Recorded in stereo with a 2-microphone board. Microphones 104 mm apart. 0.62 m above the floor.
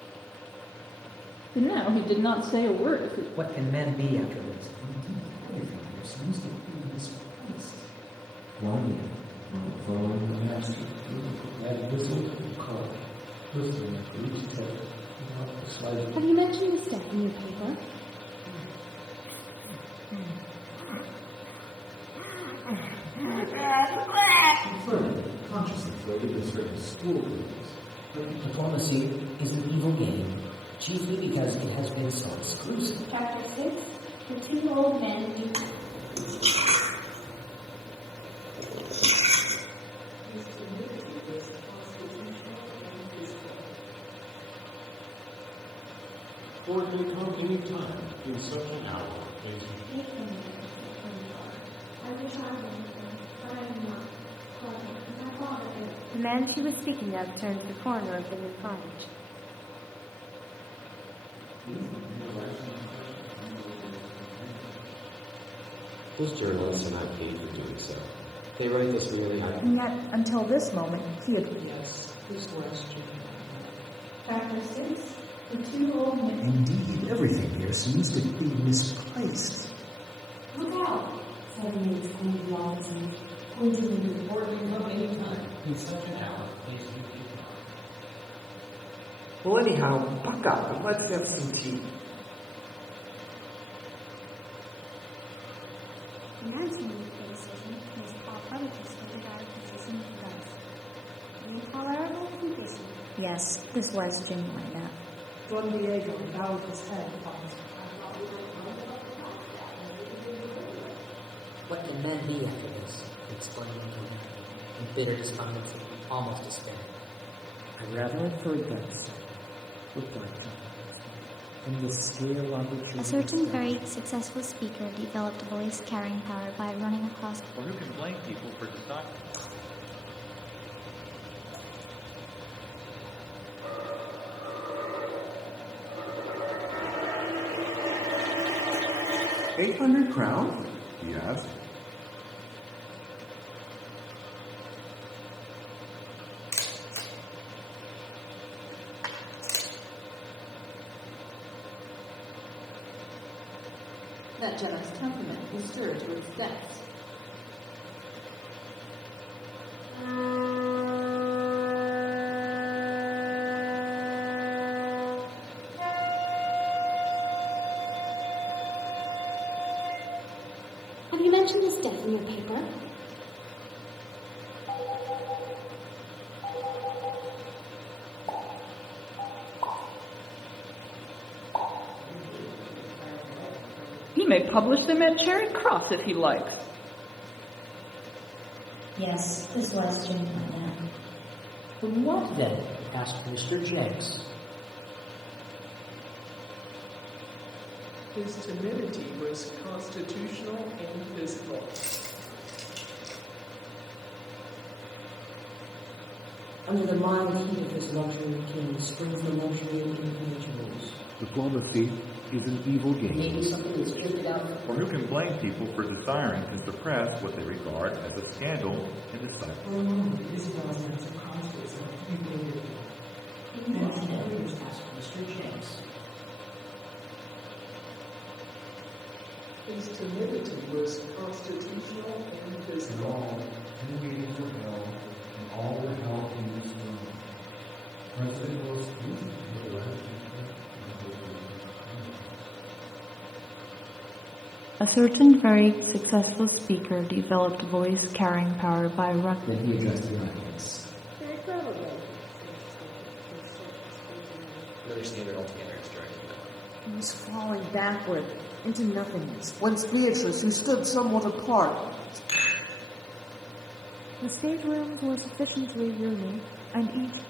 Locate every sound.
1.6 s a woman speaking: 40° left (ahead or behind), 0.8 m
3.4 s a man speaking: 10° right (ahead or behind), 2 m
4.8 s a man speaking: 45° right (ahead or behind), 4 m
8.6 s a man speaking: 50° right (ahead or behind), 5 m
11.6 s a man speaking: 60° right (ahead or behind), 2.5 m
16.1 s a woman speaking: 45° right (ahead or behind), 0.8 m
18.5 s crying: 20° left (ahead or behind), 1.2 m
24.6 s a man speaking: centre (ahead or behind), 6.5 m
28.4 s a man speaking: 55° left (ahead or behind), 2.5 m
33.1 s a woman speaking: 65° right (ahead or behind), 3.5 m
35.5 s cutlery clinking: 70° right (ahead or behind), 1.0 m
40.2 s a woman speaking: 60° left (ahead or behind), 5 m
46.7 s a man speaking: 60° right (ahead or behind), 2.5 m
49.9 s a woman speaking: 10° left (ahead or behind), 5 m
56.1 s a woman speaking: 15° right (ahead or behind), 0.8 m
61.6 s a man speaking: 5° left (ahead or behind), 4.5 m
66.2 s a man speaking: 60° right (ahead or behind), 1.6 m
69.6 s a woman speaking: 30° left (ahead or behind), 1.0 m
71.6 s a woman speaking: 60° right (ahead or behind), 2 m
74.2 s a woman speaking: 40° left (ahead or behind), 2.5 m
76.4 s a man speaking: 30° right (ahead or behind), 1.9 m
80.5 s a woman speaking: 20° left (ahead or behind), 5 m
84.3 s a man speaking: 65° right (ahead or behind), 3.5 m
89.4 s a woman speaking: 20° right (ahead or behind), 1.6 m
96.4 s a woman speaking: 25° right (ahead or behind), 1.1 m
103.2 s a woman speaking: 25° right (ahead or behind), 0.7 m
105.5 s a woman speaking: 25° right (ahead or behind), 1.8 m
107.8 s a woman speaking: 40° left (ahead or behind), 7 m
111.7 s a man speaking: 50° right (ahead or behind), 1.6 m
117.8 s a man speaking: 25° right (ahead or behind), 0.9 m
123.0 s a woman speaking: 5° right (ahead or behind), 0.6 m
127.5 s a man speaking: 10° left (ahead or behind), 0.9 m
129.1 s a splash: 75° right (ahead or behind), 3 m
133.6 s a dropped coin: 65° right (ahead or behind), 6 m
139.6 s a man speaking: 25° right (ahead or behind), 1.1 m
146.5 s a camera shutter: 25° left (ahead or behind), 1.6 m
148.7 s a dropped coin: 25° right (ahead or behind), 1.8 m
154.4 s a woman speaking: 40° right (ahead or behind), 1.7 m
159.9 s a flute: 20° left (ahead or behind), 3 m
165.8 s a flute: 30° left (ahead or behind), 4.5 m
171.1 s a woman speaking: 55° left (ahead or behind), 1.4 m
174.7 s a phone ringing: 75° left (ahead or behind), 2.5 m
178.3 s a pop: 55° left (ahead or behind), 2.5 m
182.0 s a man speaking: centre (ahead or behind), 6 m
184.2 s a woman speaking: 10° left (ahead or behind), 0.7 m
189.0 s a woman speaking: 75° left (ahead or behind), 3.5 m
191.8 s a man speaking: 45° left (ahead or behind), 1.6 m
198.2 s a woman speaking: 5° left (ahead or behind), 2.5 m
201.7 s keys jangling: 5° right (ahead or behind), 2 m
206.7 s a woman speaking: 65° right (ahead or behind), 2.5 m
211.2 s a man speaking: 15° left (ahead or behind), 0.7 m
213.0 s a man speaking: 45° left (ahead or behind), 3 m
214.7 s a man speaking: 20° right (ahead or behind), 1.1 m
219.6 s a woman speaking: 25° right (ahead or behind), 6 m
223.5 s a man speaking: 5° left (ahead or behind), 6.5 m
229.7 s a woman speaking: 35° right (ahead or behind), 3 m
232.9 s a man speaking: 15° right (ahead or behind), 4 m
239.0 s a man speaking: 5° right (ahead or behind), 3.5 m
244.8 s a woman speaking: 15° left (ahead or behind), 0.5 m
249.5 s a man speaking: 35° left (ahead or behind), 1.4 m
251.2 s a woman speaking: 25° right (ahead or behind), 1.0 m
254.8 s a man speaking: 5° right (ahead or behind), 2 m
256.9 s a woman speaking: 30° left (ahead or behind), 0.7 m
259.6 s a woman speaking: 35° left (ahead or behind), 0.9 m
262.3 s a rattle: 75° left (ahead or behind), 2.5 m
264.2 s a woman speaking: 20° right (ahead or behind), 0.5 m